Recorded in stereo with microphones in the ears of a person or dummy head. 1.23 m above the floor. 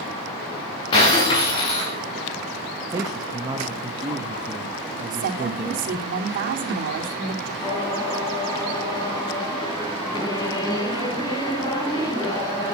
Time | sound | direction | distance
0.9 | breaking glass | 25° left (ahead or behind) | 7 m
2.9 | a man speaking | 20° right (ahead or behind) | 1.2 m
5.1 | a woman speaking | 60° right (ahead or behind) | 4 m
7.6 | singing | 20° left (ahead or behind) | 8 m